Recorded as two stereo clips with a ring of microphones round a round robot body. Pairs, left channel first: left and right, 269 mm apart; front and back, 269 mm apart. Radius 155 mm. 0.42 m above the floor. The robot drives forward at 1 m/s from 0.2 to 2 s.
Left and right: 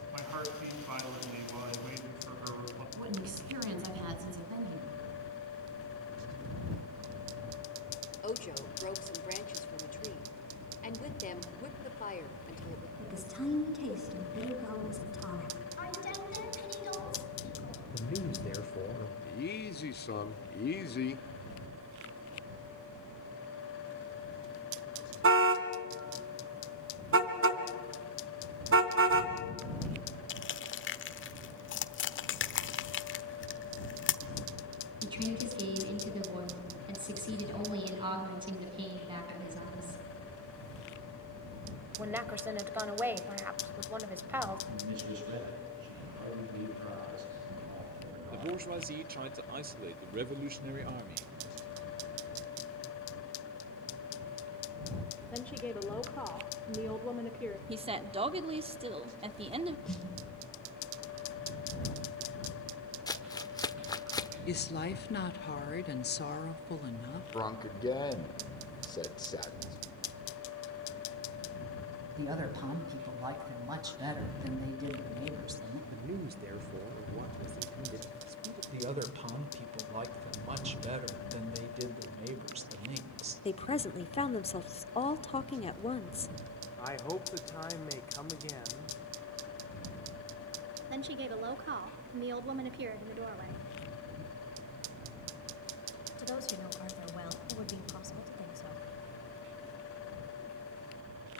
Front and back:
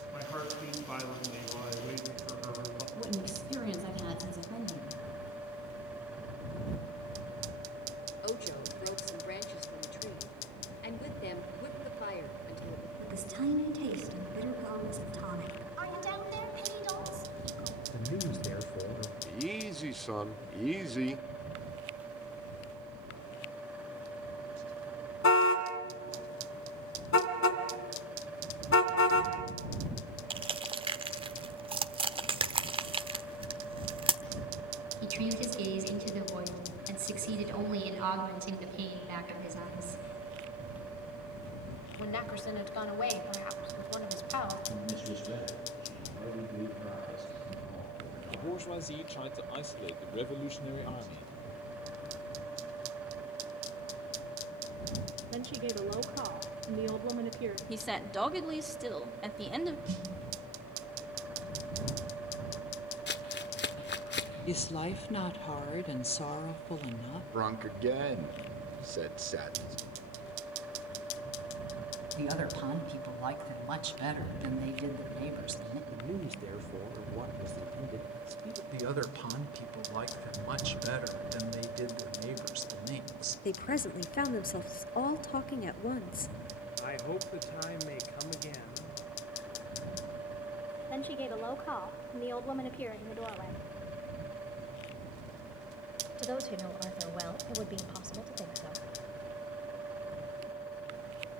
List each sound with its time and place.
0.1 s a man speaking: 85° right, 5.5 m; by 2.9 s 100° right, 5.5 m
3.0 s a woman speaking: 105° right, 4.5 m
8.2 s a woman speaking: 40° left, 1.9 m
13.0 s a woman speaking: straight behind, 5.5 m
15.8 s a woman speaking: 150° left, 5.5 m
17.9 s a man speaking: 40° left, 1.7 m
19.2 s a man speaking: 90° left, 0.9 m
25.2 s a car horn: 50° right, 2.5 m
30.3 s crushing: 115° left, 1.0 m
35.0 s a woman speaking: 165° right, 6 m
42.0 s a woman speaking: 10° right, 2 m
44.7 s a man speaking: 105° right, 5.5 m
48.3 s a man speaking: 55° right, 0.9 m
55.3 s a woman speaking: 175° left, 1.1 m
57.7 s a woman speaking: 90° right, 1.0 m
59.9 s a snare drum: straight behind, 2 m
63.1 s crumpling: 20° left, 1.6 m
64.5 s a woman speaking: 60° left, 1.0 m
67.3 s a man speaking: 160° left, 1.2 m
72.2 s a woman speaking: 165° right, 3 m
75.9 s a man speaking: 125° right, 1.1 m
78.7 s a woman speaking: 155° right, 1.6 m
83.5 s a woman speaking: 35° left, 0.9 m
86.8 s a man speaking: 20° left, 1.0 m
90.9 s a woman speaking: 80° right, 1.0 m
96.2 s a woman speaking: 95° left, 2 m